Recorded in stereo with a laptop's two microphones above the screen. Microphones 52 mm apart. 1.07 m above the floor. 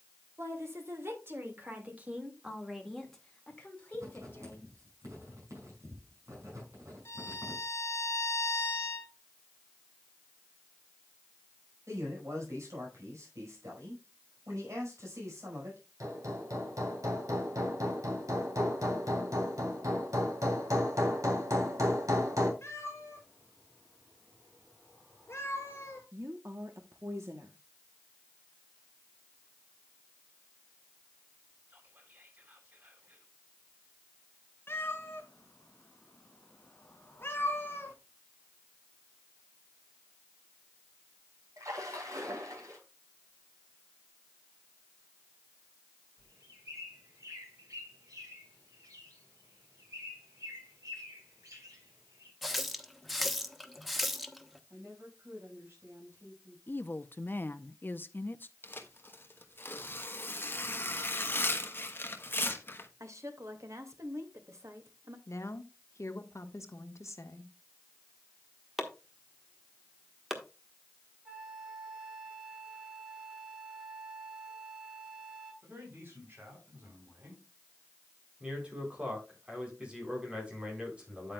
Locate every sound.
0.4 s a woman speaking: 55° right (ahead or behind), 3 m; by 4.7 s 40° left (ahead or behind), 3 m
3.9 s writing: 65° right (ahead or behind), 6 m
7.0 s a violin: 50° left (ahead or behind), 3.5 m
11.9 s a man speaking: 60° right (ahead or behind), 5 m
16.0 s hammering: 80° right, 3 m
22.6 s a cat meowing: 45° left (ahead or behind), 4.5 m
26.1 s a woman speaking: 55° right (ahead or behind), 1.0 m
31.7 s whispering: 40° right (ahead or behind), 4 m
34.7 s a cat meowing: 40° left (ahead or behind), 2.0 m
41.6 s a splash: 75° right (ahead or behind), 3.5 m
46.2 s a bird: 85° right, 5 m
52.4 s a running tap: 5° right (ahead or behind), 1.1 m
54.7 s a woman speaking: 40° right (ahead or behind), 5.5 m
56.7 s a woman speaking: 35° left (ahead or behind), 0.6 m
58.6 s tearing paper: 40° left (ahead or behind), 1.1 m
63.0 s a woman speaking: 65° right (ahead or behind), 2 m
65.3 s a woman speaking: 60° left (ahead or behind), 1.3 m
68.8 s chopping: 5° right (ahead or behind), 1.3 m
71.2 s a flute: 25° right (ahead or behind), 4.5 m
75.6 s a man speaking: 40° right (ahead or behind), 4 m
78.4 s a man speaking: 20° right (ahead or behind), 4 m